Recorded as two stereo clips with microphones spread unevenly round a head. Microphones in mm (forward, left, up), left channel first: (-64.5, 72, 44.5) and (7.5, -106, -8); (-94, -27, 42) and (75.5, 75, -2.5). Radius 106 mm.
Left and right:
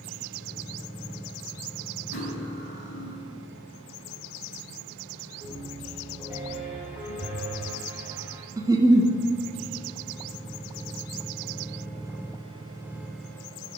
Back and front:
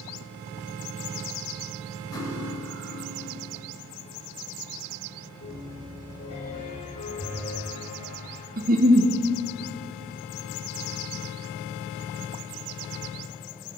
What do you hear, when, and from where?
2.1 s cutlery clinking: 140° left, 3 m
5.4 s a piano: 150° right, 4 m
8.6 s a giggle: straight ahead, 1.2 m